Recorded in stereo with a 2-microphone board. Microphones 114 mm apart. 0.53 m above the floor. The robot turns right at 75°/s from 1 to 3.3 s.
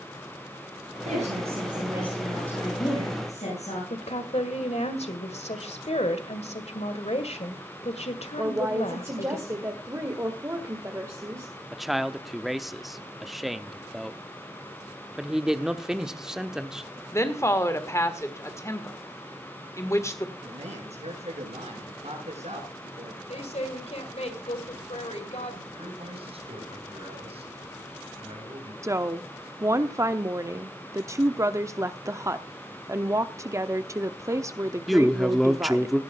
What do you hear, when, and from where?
1.1 s a woman speaking: 95° right, 9 m; by 3.8 s 75° left, 9 m
3.9 s a woman speaking: 65° left (ahead or behind), 1.9 m
8.4 s a woman speaking: 25° right (ahead or behind), 2.0 m
11.7 s a man speaking: centre (ahead or behind), 0.7 m
15.2 s a woman speaking: 5° right (ahead or behind), 1.1 m
17.1 s a woman speaking: 25° left (ahead or behind), 1.6 m
20.4 s a man speaking: 70° right (ahead or behind), 6.5 m
23.3 s a woman speaking: 65° left (ahead or behind), 3 m
25.7 s a man speaking: 60° right (ahead or behind), 4 m
28.8 s a woman speaking: 25° right (ahead or behind), 0.7 m
34.9 s a man speaking: centre (ahead or behind), 0.9 m